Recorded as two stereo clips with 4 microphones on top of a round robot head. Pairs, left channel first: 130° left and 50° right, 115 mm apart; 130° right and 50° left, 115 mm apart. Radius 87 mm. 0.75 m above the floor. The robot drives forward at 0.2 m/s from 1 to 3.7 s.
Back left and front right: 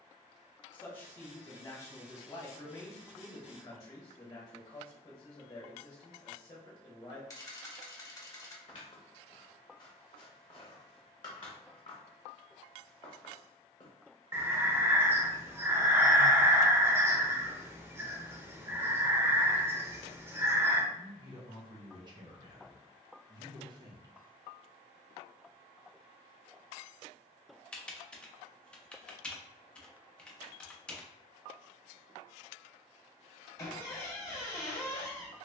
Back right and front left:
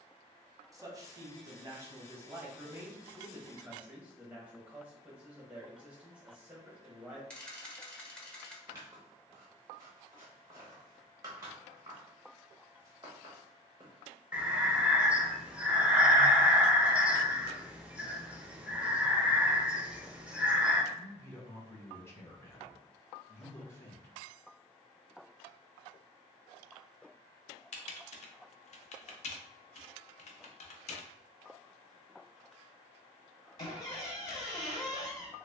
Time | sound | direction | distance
0.7 | a man speaking | 80° left | 1.1 m
7.3 | a camera shutter | 160° left | 1.2 m
8.7 | scissors | 95° left | 0.5 m
14.3 | breathing | 20° right | 0.7 m
20.9 | a man speaking | 70° right | 1.1 m
27.7 | typing on a keyboard | 150° right | 0.6 m
33.6 | a squeak | 175° right | 0.7 m